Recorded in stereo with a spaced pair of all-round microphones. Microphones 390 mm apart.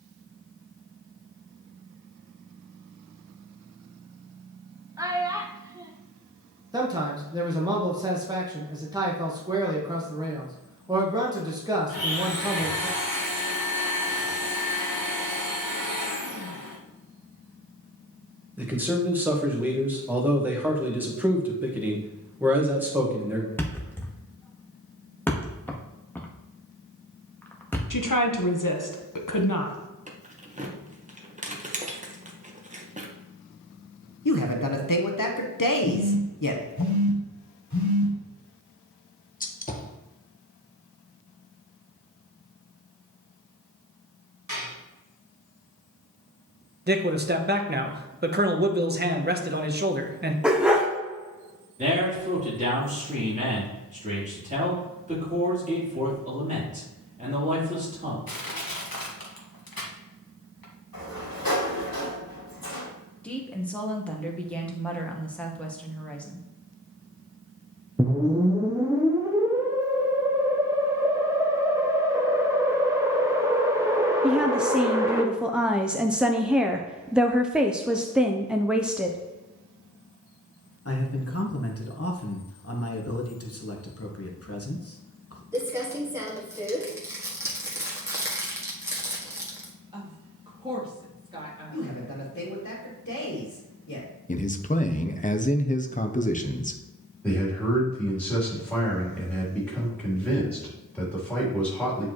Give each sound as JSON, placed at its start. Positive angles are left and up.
{"t": 5.0, "sound": "a child speaking", "side_deg": -10, "distance_m": 1.0}
{"t": 6.7, "sound": "a man speaking", "side_deg": -10, "distance_m": 1.3}
{"t": 11.9, "sound": "a blender", "side_deg": 70, "distance_m": 1.7}
{"t": 18.6, "sound": "a man speaking", "side_deg": -5, "distance_m": 1.5}
{"t": 23.6, "sound": "a thud", "side_deg": 5, "distance_m": 1.1}
{"t": 27.9, "sound": "a woman speaking", "side_deg": 60, "distance_m": 1.2}
{"t": 30.1, "sound": "keys jangling", "side_deg": -20, "distance_m": 1.0}
{"t": 34.2, "sound": "a man speaking", "side_deg": 60, "distance_m": 0.9}
{"t": 35.8, "sound": "a phone buzzing", "side_deg": 45, "distance_m": 2.5}
{"t": 39.4, "sound": "a gunshot", "side_deg": 25, "distance_m": 0.8}
{"t": 44.5, "sound": "dishes clattering", "side_deg": -60, "distance_m": 3.5}
{"t": 46.9, "sound": "a man speaking", "side_deg": -25, "distance_m": 0.8}
{"t": 50.4, "sound": "a dog barking", "side_deg": -5, "distance_m": 1.3}
{"t": 51.8, "sound": "a man speaking", "side_deg": -20, "distance_m": 3.5}
{"t": 58.3, "sound": "crushing", "side_deg": 70, "distance_m": 1.5}
{"t": 60.9, "sound": "a sliding door", "side_deg": 65, "distance_m": 2.5}
{"t": 63.2, "sound": "a woman speaking", "side_deg": 5, "distance_m": 1.3}
{"t": 68.0, "sound": "a whoosh", "side_deg": -10, "distance_m": 0.9}
{"t": 74.2, "sound": "a woman speaking", "side_deg": 0, "distance_m": 0.5}
{"t": 80.8, "sound": "a man speaking", "side_deg": 40, "distance_m": 1.2}
{"t": 85.5, "sound": "crumpling", "side_deg": -5, "distance_m": 1.6}
{"t": 89.9, "sound": "a woman speaking", "side_deg": -15, "distance_m": 3.0}
{"t": 91.7, "sound": "a man speaking", "side_deg": 55, "distance_m": 2.0}
{"t": 94.3, "sound": "a man speaking", "side_deg": 20, "distance_m": 0.6}
{"t": 97.2, "sound": "a man speaking", "side_deg": 5, "distance_m": 3.0}